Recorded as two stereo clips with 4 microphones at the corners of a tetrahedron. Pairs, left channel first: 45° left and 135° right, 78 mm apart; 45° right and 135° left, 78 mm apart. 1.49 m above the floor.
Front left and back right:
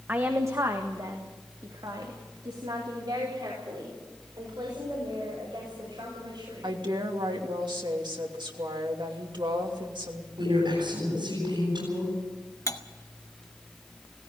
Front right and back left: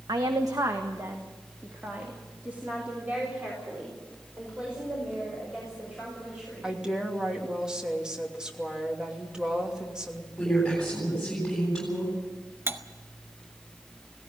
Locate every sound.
0.1 s a woman speaking: 160° left, 1.2 m; by 6.7 s 145° right, 8 m
6.6 s a woman speaking: 145° right, 3 m
10.4 s a woman speaking: 135° right, 9.5 m
12.7 s cutlery clinking: 80° left, 1.3 m